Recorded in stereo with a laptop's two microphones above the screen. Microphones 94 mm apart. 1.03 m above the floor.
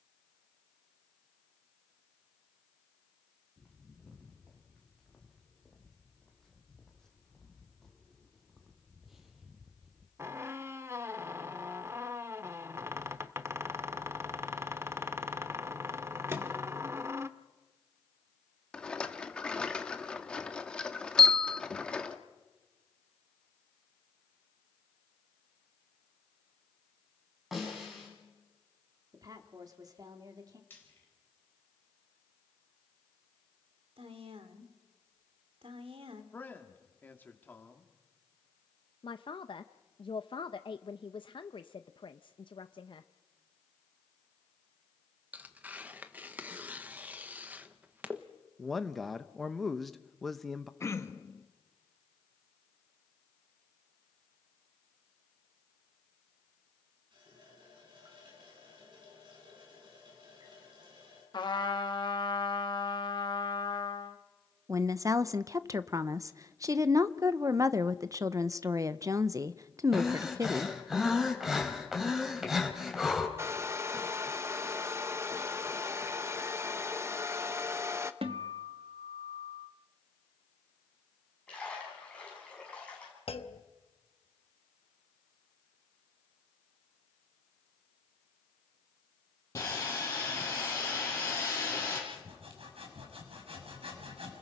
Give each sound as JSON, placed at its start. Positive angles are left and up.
{"t": 3.6, "sound": "footsteps", "side_deg": 10, "distance_m": 5.0}
{"t": 10.2, "sound": "a squeak", "side_deg": -30, "distance_m": 1.0}
{"t": 16.3, "sound": "a microwave", "side_deg": -25, "distance_m": 1.9}
{"t": 18.7, "sound": "a rattle", "side_deg": 10, "distance_m": 1.0}
{"t": 21.2, "sound": "a bell", "side_deg": 5, "distance_m": 0.5}
{"t": 27.5, "sound": "a snare drum", "side_deg": 0, "distance_m": 7.5}
{"t": 29.1, "sound": "a woman speaking", "side_deg": -40, "distance_m": 3.0}
{"t": 30.7, "sound": "frying", "side_deg": 20, "distance_m": 4.5}
{"t": 34.0, "sound": "a woman speaking", "side_deg": -75, "distance_m": 2.5}
{"t": 36.3, "sound": "a man speaking", "side_deg": 20, "distance_m": 3.0}
{"t": 39.0, "sound": "a man speaking", "side_deg": 60, "distance_m": 0.6}
{"t": 45.3, "sound": "tearing paper", "side_deg": -15, "distance_m": 1.0}
{"t": 48.6, "sound": "a man speaking", "side_deg": 0, "distance_m": 0.6}
{"t": 50.8, "sound": "throat clearing", "side_deg": 30, "distance_m": 0.8}
{"t": 57.1, "sound": "a running tap", "side_deg": -55, "distance_m": 6.0}
{"t": 61.3, "sound": "a trumpet", "side_deg": 55, "distance_m": 1.3}
{"t": 64.7, "sound": "a woman speaking", "side_deg": -35, "distance_m": 0.6}
{"t": 69.9, "sound": "breathing", "side_deg": -5, "distance_m": 4.0}
{"t": 73.4, "sound": "a hair dryer", "side_deg": -30, "distance_m": 0.6}
{"t": 78.2, "sound": "a guitar", "side_deg": -70, "distance_m": 1.3}
{"t": 81.5, "sound": "a splash", "side_deg": 15, "distance_m": 7.0}
{"t": 83.3, "sound": "a clunk", "side_deg": 85, "distance_m": 1.1}
{"t": 89.5, "sound": "sawing", "side_deg": 30, "distance_m": 6.0}
{"t": 92.1, "sound": "sawing", "side_deg": -80, "distance_m": 6.0}